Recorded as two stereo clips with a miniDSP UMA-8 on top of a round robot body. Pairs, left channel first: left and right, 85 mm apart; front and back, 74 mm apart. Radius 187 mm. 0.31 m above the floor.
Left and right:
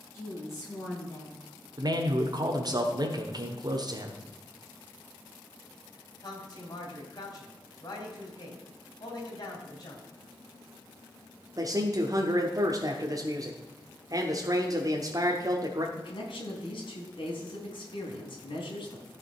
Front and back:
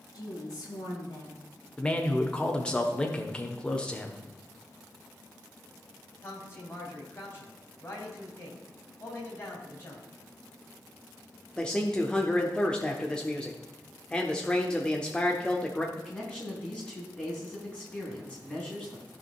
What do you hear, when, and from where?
0.1 s a woman speaking: 35° left, 4 m
1.8 s a man speaking: 75° right, 1.6 m
6.2 s a man speaking: 55° left, 4 m
11.6 s a man speaking: 75° right, 1.3 m
15.9 s a man speaking: 75° left, 3.5 m